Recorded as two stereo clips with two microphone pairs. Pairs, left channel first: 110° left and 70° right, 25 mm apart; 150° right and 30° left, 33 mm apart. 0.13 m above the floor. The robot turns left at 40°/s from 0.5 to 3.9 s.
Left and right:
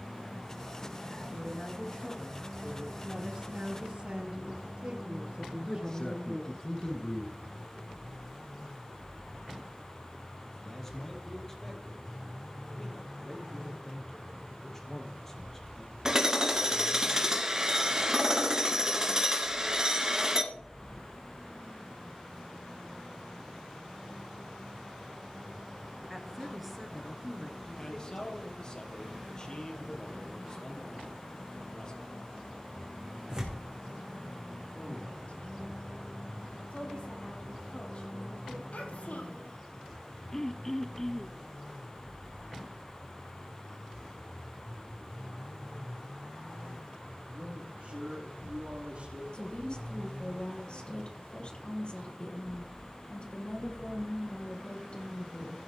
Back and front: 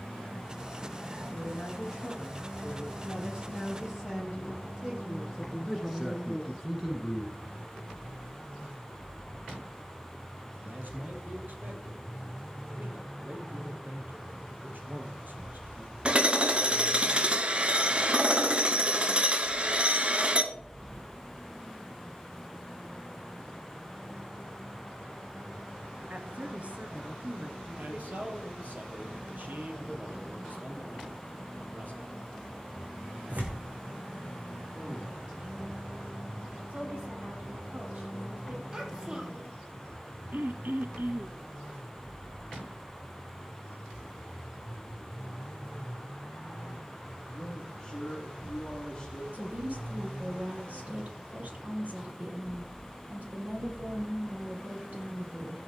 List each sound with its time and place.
1.2 s a woman speaking: 175° left, 6.5 m; by 2.9 s 105° left, 6.5 m
3.0 s a woman speaking: 10° right, 3 m; by 6.7 s 45° right, 3 m
5.7 s a man speaking: 95° left, 1.2 m
10.5 s a man speaking: 30° left, 3.5 m
16.1 s hammering: 15° right, 1.2 m
26.1 s a woman speaking: 10° left, 2 m
27.8 s a man speaking: 50° left, 3.5 m
33.3 s tearing paper: 10° right, 2.5 m
34.7 s a man speaking: 80° left, 4.5 m
36.7 s a woman speaking: 65° left, 5.5 m
38.7 s a child speaking: 90° left, 3 m
40.3 s throat clearing: 35° left, 0.8 m
47.3 s a man speaking: 75° right, 4 m
49.3 s a woman speaking: 60° left, 3.5 m